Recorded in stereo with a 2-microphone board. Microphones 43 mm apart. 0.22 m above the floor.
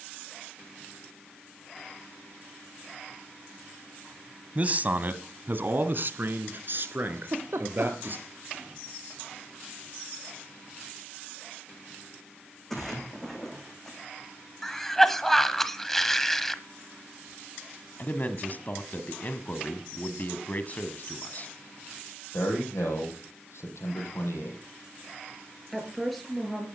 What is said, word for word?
This sonnet has all the strange strength of that. Adeimantus thought that the inquiry would be of great service to us. Surrey Hills, September twenty-eighth. At first, Muhammad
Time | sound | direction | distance
4.5 | a man speaking | 30° right (ahead or behind) | 1.1 m
7.2 | a giggle | 65° right (ahead or behind) | 2 m
12.7 | a splash | 5° left (ahead or behind) | 4 m
14.6 | a cough | 5° left (ahead or behind) | 1.1 m
18.0 | a man speaking | 45° left (ahead or behind) | 1.3 m
22.3 | a man speaking | 80° left | 7 m
25.7 | a woman speaking | 5° left (ahead or behind) | 4.5 m